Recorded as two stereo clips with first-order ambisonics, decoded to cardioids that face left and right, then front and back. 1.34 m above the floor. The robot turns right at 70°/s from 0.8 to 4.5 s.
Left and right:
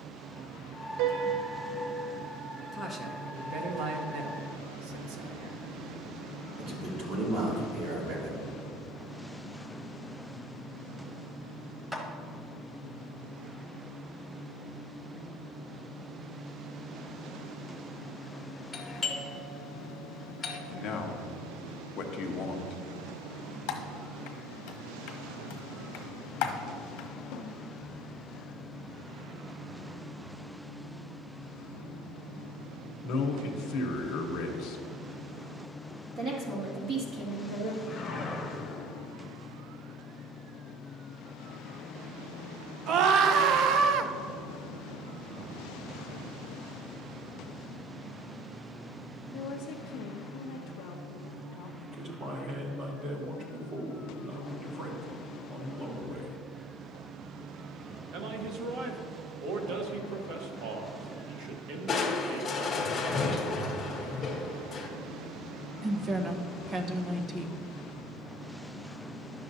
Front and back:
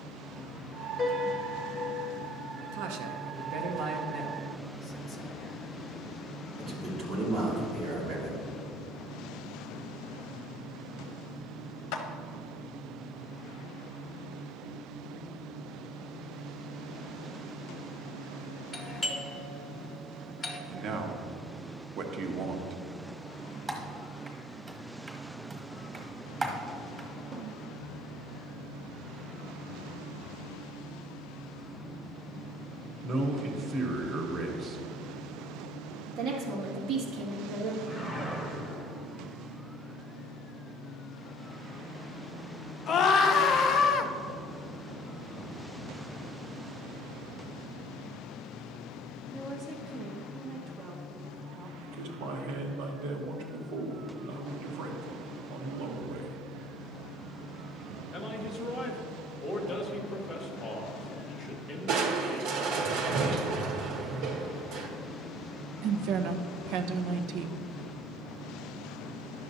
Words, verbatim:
Tasha, you better lie in the middle, said Sawyer. It's a good twenty miles from here, I reckon. Now, what do you want? No inferior race. The next moment, the beast came into the room. Ah! Lord, say clean. Kiss my hand like that once before, and I was your friend on the long way. Am I his rival, or does he profess harm? He should imitate. Inferno, Canto nineteen.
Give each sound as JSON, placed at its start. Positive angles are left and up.
{"t": 1.0, "sound": "a piano", "azimuth_deg": -70, "distance_m": 0.8}
{"t": 2.7, "sound": "a man speaking", "azimuth_deg": 165, "distance_m": 1.0}
{"t": 6.6, "sound": "a man speaking", "azimuth_deg": -115, "distance_m": 2.5}
{"t": 11.9, "sound": "a clap", "azimuth_deg": -5, "distance_m": 1.0}
{"t": 18.7, "sound": "a doorbell", "azimuth_deg": 45, "distance_m": 0.9}
{"t": 20.7, "sound": "a man speaking", "azimuth_deg": 135, "distance_m": 0.9}
{"t": 23.7, "sound": "typing on a keyboard", "azimuth_deg": 105, "distance_m": 1.3}
{"t": 27.3, "sound": "a snare drum", "azimuth_deg": 100, "distance_m": 0.8}
{"t": 33.0, "sound": "a man speaking", "azimuth_deg": 120, "distance_m": 1.1}
{"t": 36.1, "sound": "a woman speaking", "azimuth_deg": -135, "distance_m": 1.9}
{"t": 37.8, "sound": "a whoosh", "azimuth_deg": 50, "distance_m": 1.1}
{"t": 42.9, "sound": "a scream", "azimuth_deg": -50, "distance_m": 0.5}
{"t": 49.3, "sound": "a woman speaking", "azimuth_deg": 110, "distance_m": 0.6}
{"t": 51.8, "sound": "a man speaking", "azimuth_deg": -155, "distance_m": 1.5}
{"t": 58.1, "sound": "a man speaking", "azimuth_deg": -65, "distance_m": 1.2}
{"t": 61.9, "sound": "crushing", "azimuth_deg": 165, "distance_m": 1.1}
{"t": 65.8, "sound": "a woman speaking", "azimuth_deg": -160, "distance_m": 0.5}